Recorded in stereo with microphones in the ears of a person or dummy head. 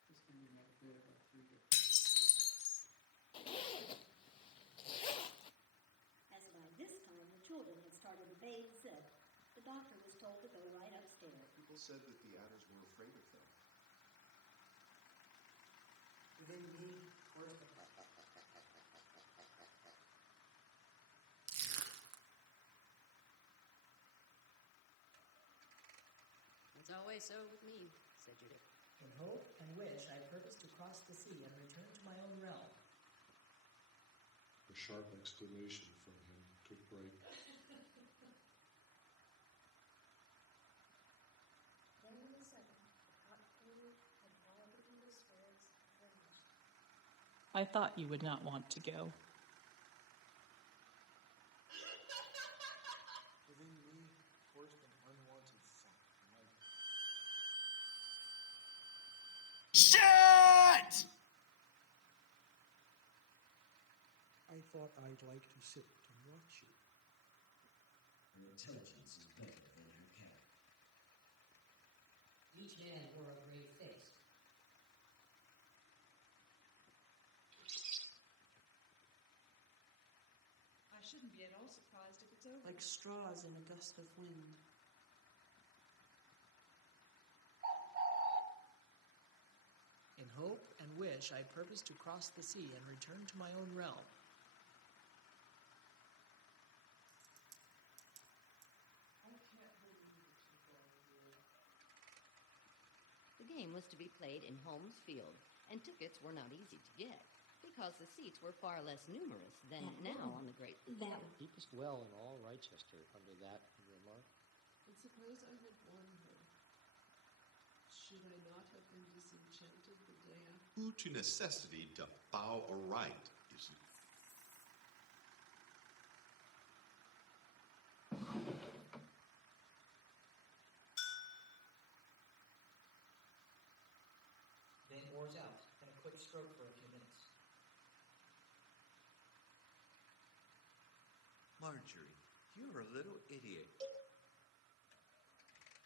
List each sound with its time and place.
0.1 s a man speaking: 40° left (ahead or behind), 3.5 m
1.7 s dishes clattering: 55° left (ahead or behind), 0.8 m
3.3 s a zipper: 30° left (ahead or behind), 0.6 m
6.3 s a woman speaking: 30° right (ahead or behind), 3.5 m
11.6 s a man speaking: 80° right, 2.5 m
16.4 s a man speaking: 45° right (ahead or behind), 4 m
17.8 s a squeak: 10° right (ahead or behind), 1.1 m
21.5 s crushing: 50° right (ahead or behind), 2.5 m
26.7 s a woman speaking: 70° left (ahead or behind), 1.1 m
29.0 s a man speaking: 60° right (ahead or behind), 6 m
34.7 s a man speaking: centre (ahead or behind), 4 m
37.2 s a giggle: 50° right (ahead or behind), 9.5 m
42.0 s a woman speaking: 15° left (ahead or behind), 8 m
47.5 s a woman speaking: 25° right (ahead or behind), 0.7 m
51.7 s laughter: 80° right, 4.5 m
53.5 s a man speaking: 30° right (ahead or behind), 2 m
56.6 s a violin: 20° right (ahead or behind), 0.9 m
59.7 s a shout: 65° left (ahead or behind), 0.7 m
64.5 s a man speaking: 45° right (ahead or behind), 0.9 m
68.3 s a man speaking: 80° left, 3 m
72.5 s a man speaking: 75° right (ahead or behind), 6 m
77.5 s a bird: 35° right (ahead or behind), 3.5 m
80.9 s a woman speaking: 35° left (ahead or behind), 3 m
82.6 s a woman speaking: 75° right (ahead or behind), 2.0 m
87.6 s a bird: 50° right (ahead or behind), 2 m
90.2 s a man speaking: 75° right (ahead or behind), 1.0 m
97.1 s a crack: 60° right (ahead or behind), 3.5 m
99.2 s a woman speaking: 55° right (ahead or behind), 10 m
103.4 s a woman speaking: 40° left (ahead or behind), 0.5 m
109.8 s a woman speaking: 25° left (ahead or behind), 2 m
111.4 s a man speaking: 25° right (ahead or behind), 0.6 m
114.9 s a woman speaking: 50° right (ahead or behind), 3 m
120.8 s a man speaking: 75° right (ahead or behind), 1.6 m
123.8 s keys jangling: 15° left (ahead or behind), 7.5 m
128.1 s a drawer: 5° left (ahead or behind), 0.8 m
131.0 s a bell: 70° left (ahead or behind), 7 m
134.8 s a man speaking: 40° right (ahead or behind), 7 m
141.6 s a man speaking: 70° left (ahead or behind), 1.4 m
143.8 s a cowbell: 30° right (ahead or behind), 4 m